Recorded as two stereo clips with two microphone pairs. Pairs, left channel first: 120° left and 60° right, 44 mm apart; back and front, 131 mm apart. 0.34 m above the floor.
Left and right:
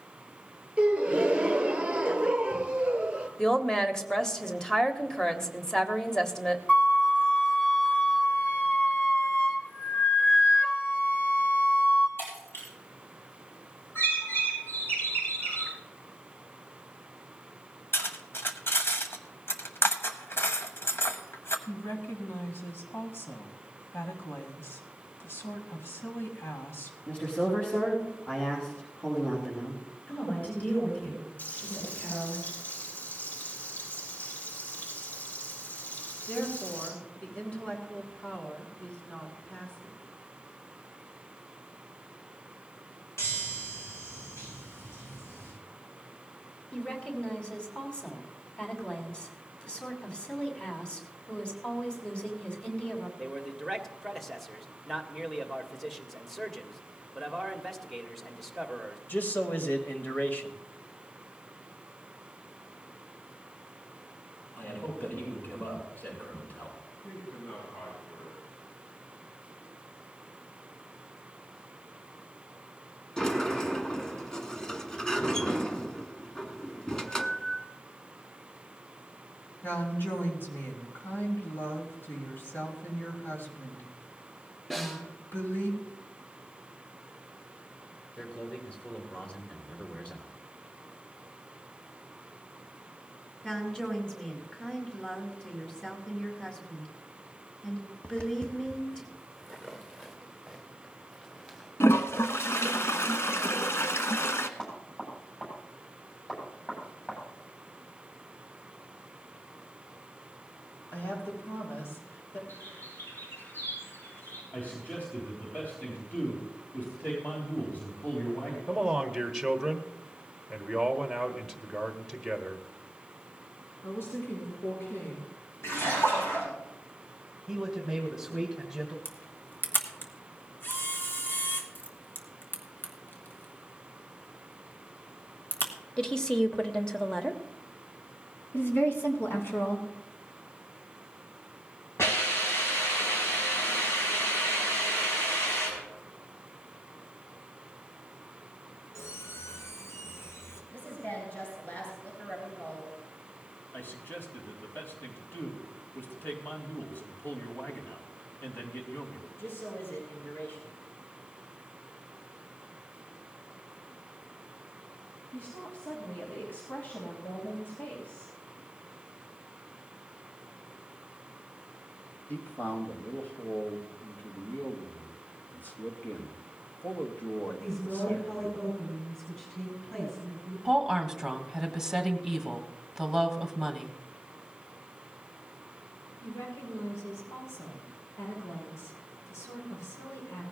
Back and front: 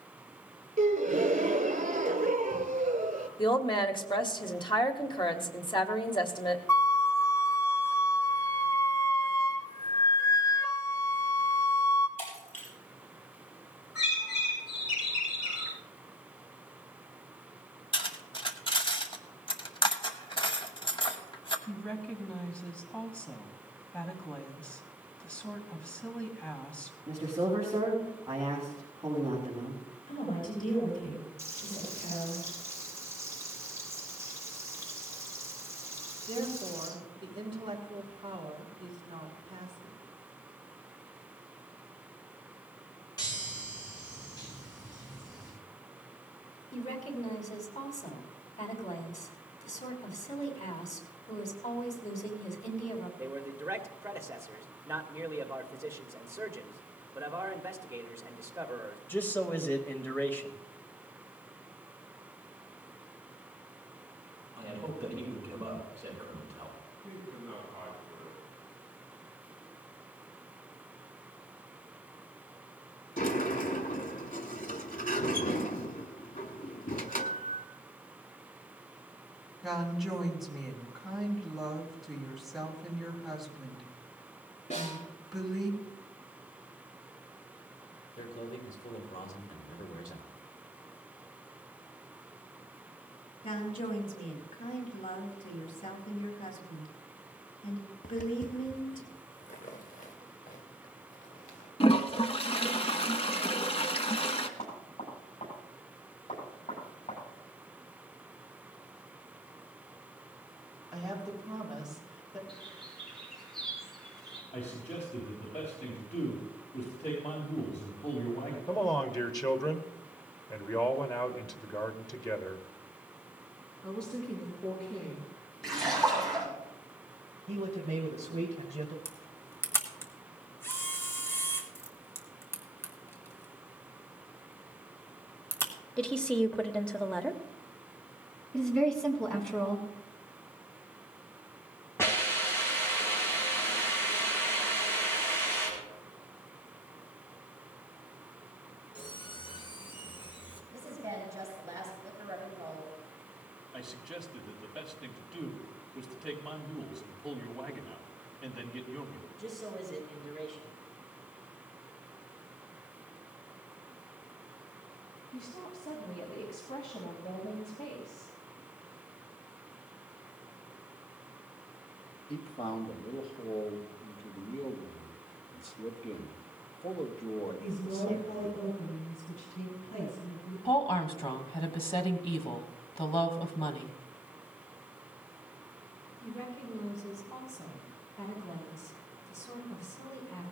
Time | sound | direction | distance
0.8 | a gasp | 10° left | 1.0 m
3.4 | a woman speaking | 175° right | 1.1 m
6.7 | a flute | 140° left | 1.5 m
12.2 | breaking glass | 160° left | 6 m
13.9 | a bird | 90° left | 9 m
17.9 | cutlery clinking | 135° left | 1.0 m
21.7 | a woman speaking | 105° left | 2 m
27.1 | a man speaking | 65° left | 3.5 m
30.1 | a woman speaking | 175° left | 8.5 m
31.4 | frying | 75° left | 7.5 m
36.3 | a woman speaking | 55° left | 4.5 m
43.2 | a chime | 120° left | 9 m
46.7 | a woman speaking | 175° right | 2.5 m
53.2 | a man speaking | 45° left | 1.2 m
59.1 | a man speaking | 115° left | 1.4 m
64.6 | a man speaking | 80° left | 7.5 m
67.0 | a man speaking | 100° left | 5.5 m
73.2 | a sliding door | 165° right | 1.0 m
79.6 | a woman speaking | 90° left | 3 m
84.7 | a snare drum | 160° right | 4.5 m
88.2 | a man speaking | 175° right | 3.5 m
93.4 | a woman speaking | 165° right | 3.5 m
98.0 | footsteps | 175° right | 0.9 m
101.8 | a toilet flushing | 135° left | 1.0 m
104.6 | knocking | 170° right | 9 m
110.9 | a woman speaking | 90° left | 7 m
112.5 | a bird | 95° left | 7 m
114.5 | a man speaking | 165° left | 3.5 m
118.7 | a man speaking | 150° right | 1.2 m
123.8 | a woman speaking | 100° left | 3.5 m
125.6 | a splash | 95° left | 7 m
127.5 | a man speaking | 20° left | 1.6 m
129.1 | a camera shutter | 115° left | 1.6 m
136.0 | a woman speaking | 120° left | 0.9 m
138.5 | a woman speaking | 100° left | 3 m
142.0 | a hiss | 110° left | 5.5 m
148.9 | a squeak | 125° left | 1.5 m
150.7 | a woman speaking | 70° left | 6 m
153.7 | a man speaking | 85° left | 3 m
159.4 | a man speaking | 90° left | 3 m
165.3 | a woman speaking | 150° left | 2.5 m
172.3 | a man speaking | 150° left | 1.8 m
177.6 | a woman speaking | 165° right | 9 m
180.7 | a woman speaking | 145° right | 1.6 m
186.2 | a woman speaking | 115° left | 6.5 m